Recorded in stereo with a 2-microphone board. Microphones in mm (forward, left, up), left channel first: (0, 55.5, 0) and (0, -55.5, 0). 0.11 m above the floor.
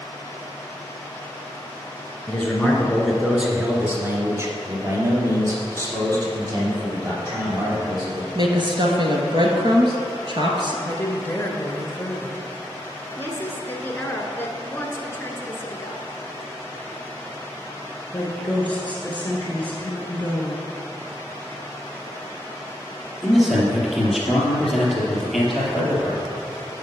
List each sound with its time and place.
2.3 s a man speaking: 15° left (ahead or behind), 1.6 m; by 8.2 s 40° right (ahead or behind), 5.5 m
8.3 s a woman speaking: 45° right (ahead or behind), 1.6 m
10.8 s a woman speaking: 20° left (ahead or behind), 1.4 m
13.2 s a woman speaking: 20° left (ahead or behind), 1.1 m
18.1 s a woman speaking: 10° left (ahead or behind), 1.7 m
23.2 s a man speaking: 5° right (ahead or behind), 2.5 m